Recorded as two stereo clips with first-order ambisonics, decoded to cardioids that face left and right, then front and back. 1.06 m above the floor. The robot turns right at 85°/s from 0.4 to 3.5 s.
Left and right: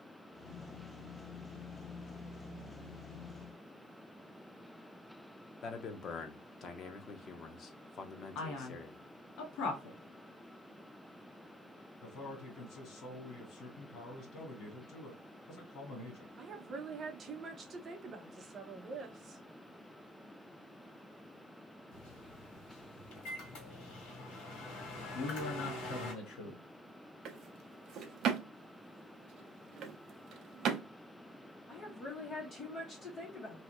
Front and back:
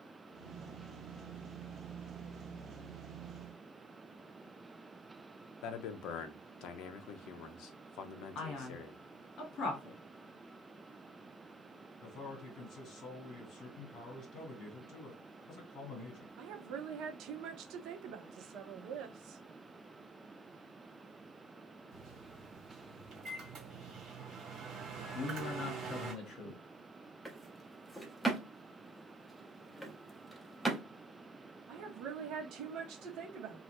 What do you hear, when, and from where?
5.6 s a man speaking: 30° left, 0.6 m
8.3 s a man speaking: 50° left, 1.7 m
12.0 s a man speaking: 50° left, 1.6 m
16.4 s a woman speaking: 150° right, 0.6 m
21.9 s a microwave: 120° left, 1.7 m
25.1 s a man speaking: 50° left, 1.6 m
27.2 s a drawer: 85° right, 0.5 m
31.7 s a woman speaking: 145° left, 1.0 m